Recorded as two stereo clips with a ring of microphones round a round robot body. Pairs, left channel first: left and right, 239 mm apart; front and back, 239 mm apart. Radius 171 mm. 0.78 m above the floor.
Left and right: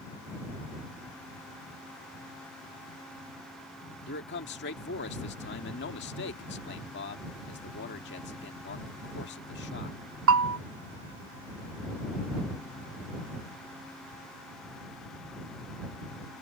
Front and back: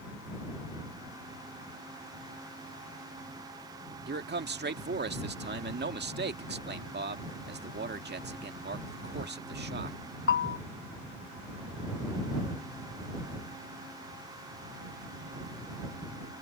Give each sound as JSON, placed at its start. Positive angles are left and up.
{"t": 4.1, "sound": "a man speaking", "azimuth_deg": 140}
{"t": 10.3, "sound": "a bell", "azimuth_deg": -60}